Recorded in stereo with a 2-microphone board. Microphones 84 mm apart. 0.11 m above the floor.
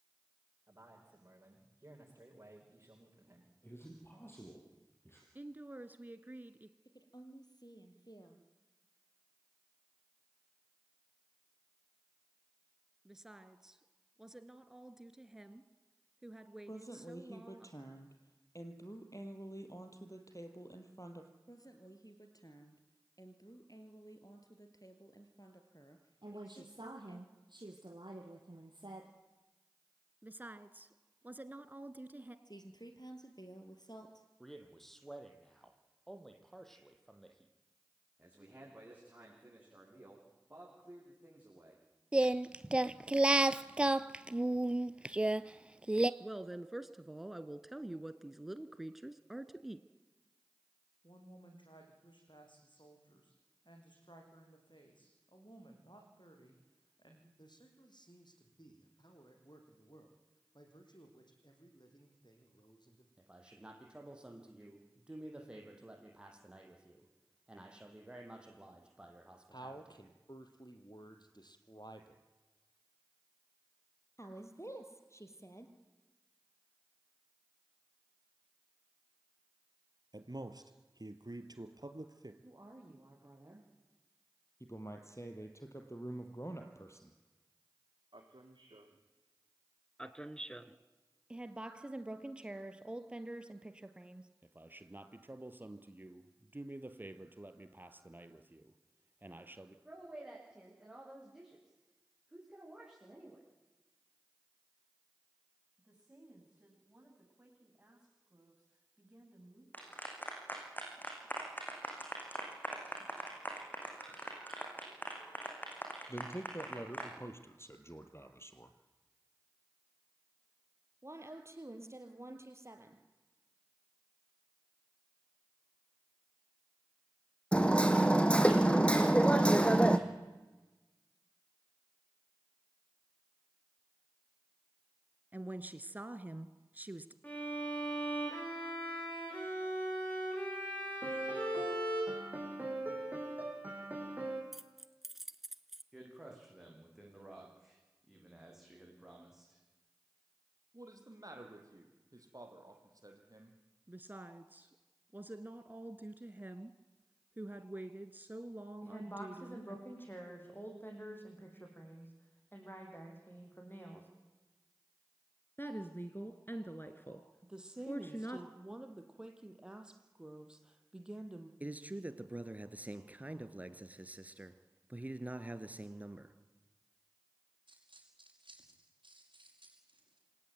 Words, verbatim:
Indoors, we agreed if we could only see and feel. Besides, was it not all due to him, who had waited so Presently he long? returned and threw angrily onto the table in front of Presently he returned and threw angrily onto the table in front of her. And when she saw him, she was delighted with him and said, Besides, was it not all due to him? Season three pounds of veal with salt. Brienne was sweating now, only partially from the heat. As we had by this time finished our meal, Bob cleared the things away. Well then, first of all, I will tell you what these little creatures are to eat. One woman tried to push past the soldiers and to strike her in the face. A woman, not thirty, and there certainly seems to be a power at work in the world, by virtue of which every living thing grows into... If I should not be troublesome to you, do me the favor to let me pass the night with you, and I shall be very much obliged by your hospitality. How can earthly words describe it? How is this? She said. At most, he agreed to a public fit. Who are you, our brother? People might say they took up the room of grown-up person. Attention. Attention. It had boxes and broken chairs, old fenders, and picture frames. If I should not be troublesome to you, do me the favor to let me pass the night with you, and I shall be... Throw away that tent and all those dishes. Who's going to wash them anyway? The same instant, one of the quaking asp groves began to move. Then take that letter and post it, said George Vavasor. one oh two instead of one two seven. And when she saw him, she was... He had crushed them within the rock, even as she had promised. What is the matter with you? His father often said to him. Besides, was it not all due to him, who had waited so long on duty? And boxes and broken chairs, old fenders and picture frames, and rag bags hanging from nails. That is legal and delightful. The same instant, not... one of the quaking asp groves began to... It is true that the brother had the same kind of legs as his sister, but he did not have the same number.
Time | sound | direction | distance
0.7 | a man speaking | 30° right (ahead or behind) | 9.5 m
3.6 | a man speaking | 30° left (ahead or behind) | 4.5 m
5.3 | a woman speaking | 25° right (ahead or behind) | 1.2 m
6.8 | a woman speaking | 55° left (ahead or behind) | 3 m
13.1 | a woman speaking | 5° right (ahead or behind) | 1.5 m
16.7 | a woman speaking | 40° left (ahead or behind) | 3 m
21.5 | a woman speaking | 50° left (ahead or behind) | 2.5 m
26.2 | a woman speaking | 70° right (ahead or behind) | 3 m
30.2 | a woman speaking | 25° right (ahead or behind) | 1.2 m
32.5 | a woman speaking | 55° left (ahead or behind) | 2.5 m
34.4 | a man speaking | 5° left (ahead or behind) | 3 m
38.2 | a man speaking | 20° right (ahead or behind) | 7.5 m
42.1 | singing | 15° right (ahead or behind) | 0.6 m
46.2 | a woman speaking | 5° right (ahead or behind) | 1.1 m
51.0 | a woman speaking | 70° left (ahead or behind) | 6.5 m
57.4 | a man speaking | 65° left (ahead or behind) | 5 m
63.2 | a man speaking | 10° right (ahead or behind) | 5 m
69.5 | a man speaking | 60° left (ahead or behind) | 3 m
74.2 | a woman speaking | 35° left (ahead or behind) | 3 m
80.1 | a man speaking | 55° right (ahead or behind) | 2.5 m
82.4 | a woman speaking | 35° right (ahead or behind) | 4.5 m
84.6 | a man speaking | 35° left (ahead or behind) | 2.5 m
88.1 | a man speaking | 75° right (ahead or behind) | 4 m
90.0 | a man speaking | 10° left (ahead or behind) | 1.1 m
91.3 | a woman speaking | 15° right (ahead or behind) | 1.9 m
94.4 | a man speaking | 25° right (ahead or behind) | 2 m
99.8 | a woman speaking | 10° right (ahead or behind) | 6 m
105.8 | a woman speaking | 15° right (ahead or behind) | 9 m
109.7 | a clap | 20° left (ahead or behind) | 5 m
116.1 | a man speaking | 35° left (ahead or behind) | 2.5 m
121.0 | a woman speaking | 35° right (ahead or behind) | 2.5 m
127.5 | hammering | 15° left (ahead or behind) | 1.7 m
135.3 | a woman speaking | 20° right (ahead or behind) | 1.2 m
137.2 | a violin | 20° left (ahead or behind) | 6 m
141.0 | a piano | 20° right (ahead or behind) | 5.5 m
144.5 | keys jangling | 5° right (ahead or behind) | 0.8 m
145.9 | a man speaking | 5° right (ahead or behind) | 8.5 m
150.7 | a man speaking | 45° right (ahead or behind) | 4.5 m
153.9 | a woman speaking | 25° right (ahead or behind) | 1.1 m
158.8 | a woman speaking | 25° left (ahead or behind) | 6 m
165.6 | a woman speaking | 30° left (ahead or behind) | 1.5 m
167.4 | a woman speaking | 10° right (ahead or behind) | 3 m
171.6 | a man speaking | 20° right (ahead or behind) | 1.6 m
177.7 | a dropped coin | 80° right | 6 m